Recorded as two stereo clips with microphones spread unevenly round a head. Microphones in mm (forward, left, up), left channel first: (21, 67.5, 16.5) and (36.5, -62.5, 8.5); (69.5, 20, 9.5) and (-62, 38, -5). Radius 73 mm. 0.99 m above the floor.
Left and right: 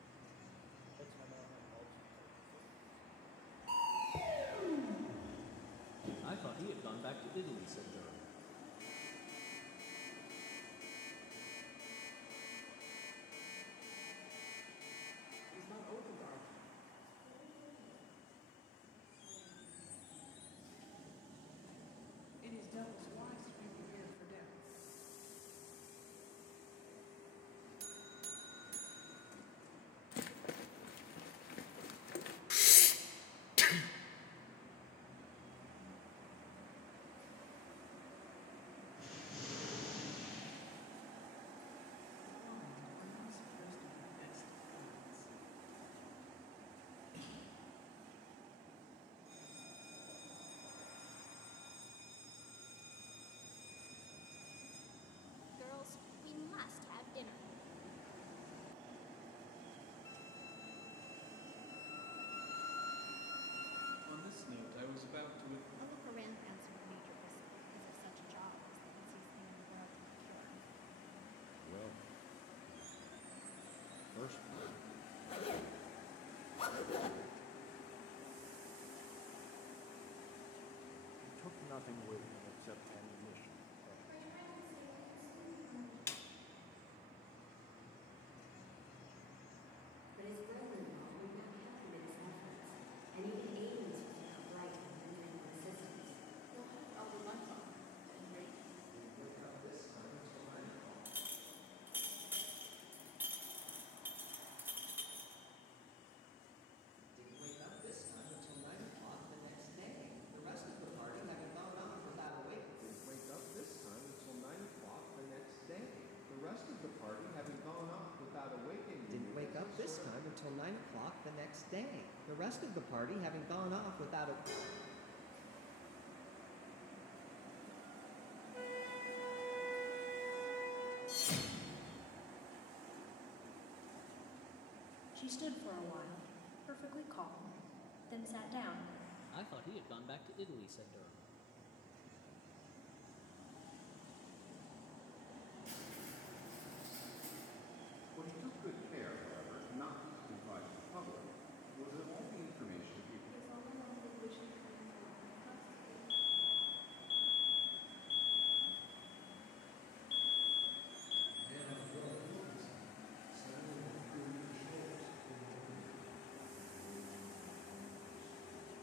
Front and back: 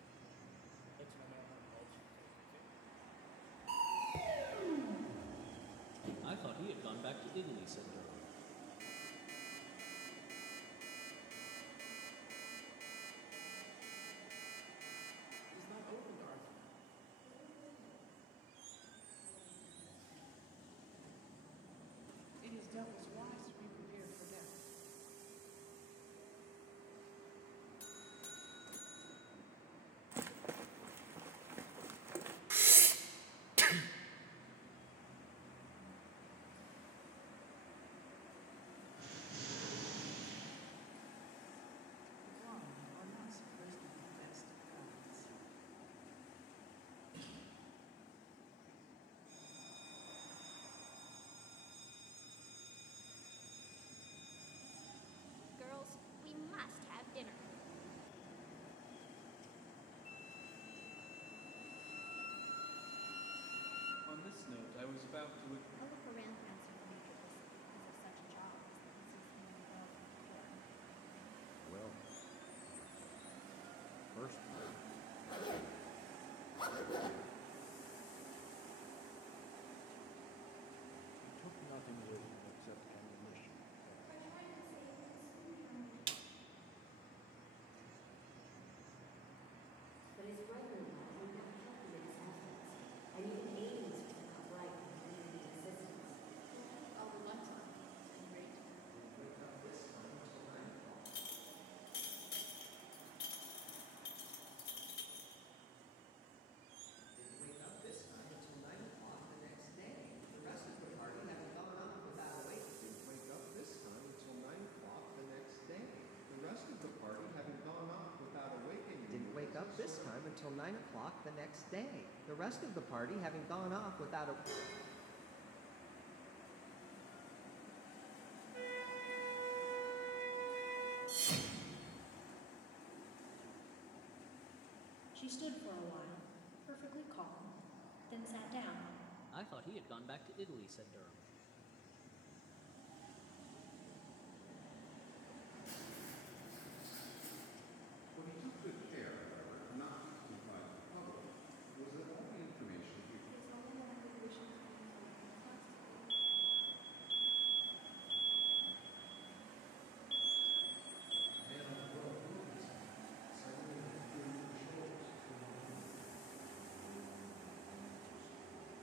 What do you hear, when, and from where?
1.0 s hammering: 145° right, 1.3 m
3.7 s crushing: 140° right, 1.8 m
6.2 s a man speaking: 170° left, 1.0 m
8.8 s an alarm clock: 160° left, 1.9 m
15.5 s a man speaking: 160° left, 2.5 m
17.1 s a woman speaking: 80° right, 5.5 m
22.4 s a woman speaking: 135° left, 1.9 m
27.8 s a buzzer: 85° right, 1.5 m
30.1 s a rattle: 100° left, 0.6 m
32.5 s breathing: 100° left, 0.6 m
39.0 s an explosion: 170° right, 3.5 m
42.3 s a woman speaking: 105° left, 2 m
47.1 s a splash: 130° right, 5 m
49.2 s a bell: 90° right, 6.5 m
55.5 s a woman speaking: 115° left, 0.7 m
60.0 s a flute: 30° left, 1.2 m
64.1 s a man speaking: 90° right, 1.5 m
65.8 s a woman speaking: 55° right, 0.9 m
71.5 s a man speaking: 65° left, 0.6 m
74.5 s a zipper: 50° left, 1.1 m
81.2 s a man speaking: 25° left, 0.9 m
84.1 s a woman speaking: 115° right, 5.5 m
86.1 s a snare drum: 165° left, 0.6 m
90.2 s a woman speaking: 80° right, 4 m
96.5 s a woman speaking: 160° right, 3.5 m
98.9 s a man speaking: 140° right, 4 m
101.0 s a clink: 10° right, 1.5 m
107.1 s a man speaking: 45° right, 3.5 m
112.7 s a man speaking: 175° right, 1.3 m
119.0 s a man speaking: 110° right, 0.7 m
124.5 s dishes clattering: 55° right, 7.5 m
128.5 s a flute: 165° right, 3.5 m
131.1 s a thud: 145° left, 2 m
135.2 s a woman speaking: 35° left, 2 m
139.3 s a man speaking: 80° left, 0.6 m
145.7 s writing: 60° right, 7 m
148.2 s a man speaking: 10° right, 2 m
153.3 s a woman speaking: 170° right, 3.5 m
156.1 s a fire alarm: 95° left, 1.9 m
161.4 s a man speaking: 80° right, 7 m
165.2 s a man speaking: 130° right, 6 m